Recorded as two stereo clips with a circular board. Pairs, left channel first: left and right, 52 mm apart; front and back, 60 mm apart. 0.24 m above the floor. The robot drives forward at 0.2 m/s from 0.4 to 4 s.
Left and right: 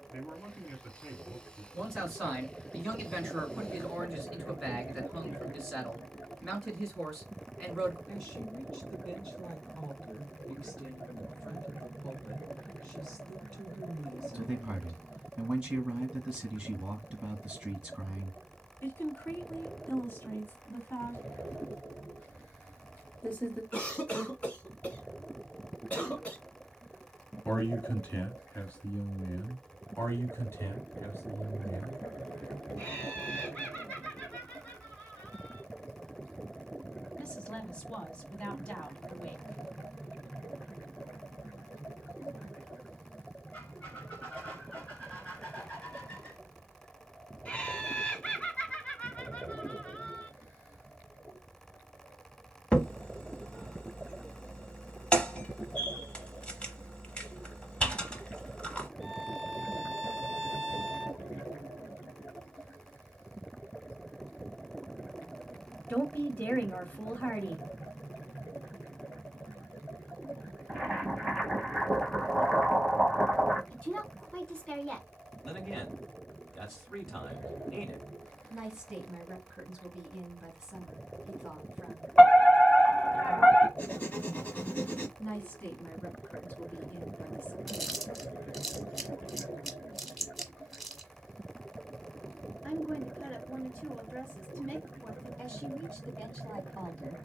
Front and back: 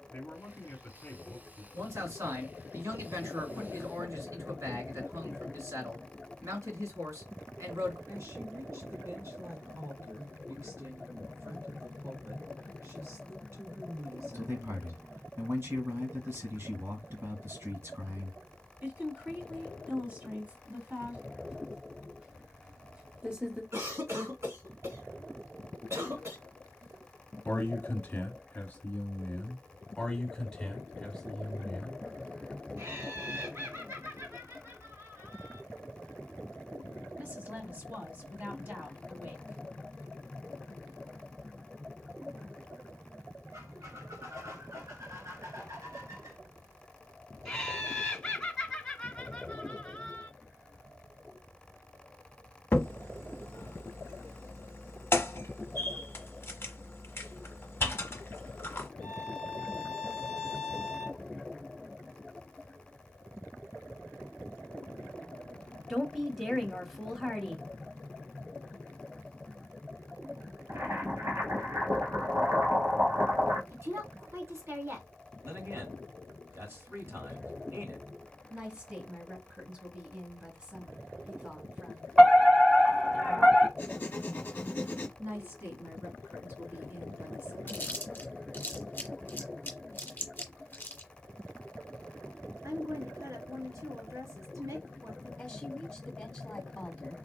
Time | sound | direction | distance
0.1 | a man speaking | 30° left | 2 m
1.7 | a man speaking | 170° left | 2.0 m
8.1 | a woman speaking | 170° left | 1.9 m
14.3 | a man speaking | 165° right | 1.6 m
18.8 | a woman speaking | 125° left | 1.8 m
21.5 | typing on a keyboard | 125° left | 1.3 m
23.7 | a cough | 150° left | 2.5 m
27.4 | a man speaking | 45° left | 1.4 m
30.0 | a man speaking | 70° left | 1.4 m
32.8 | laughter | 150° left | 2.5 m
37.2 | a woman speaking | 145° left | 1.3 m
43.5 | a squeak | 155° left | 1.7 m
47.5 | laughter | 80° left | 1.4 m
52.7 | a crack | 30° left | 0.8 m
59.0 | a violin | straight behind | 1.0 m
65.9 | a woman speaking | 95° left | 1.2 m
70.7 | boiling | 170° left | 2.0 m
73.7 | a woman speaking | 160° left | 2 m
75.4 | a man speaking | straight behind | 1.9 m
78.5 | a woman speaking | 145° right | 1.6 m
82.2 | a fire alarm | 120° left | 2 m
83.8 | writing | 45° left | 1.1 m
85.2 | a woman speaking | 140° left | 2 m
87.7 | chewing | straight ahead | 1.1 m
92.6 | a woman speaking | 165° left | 3 m
95.4 | a woman speaking | 45° left | 1.4 m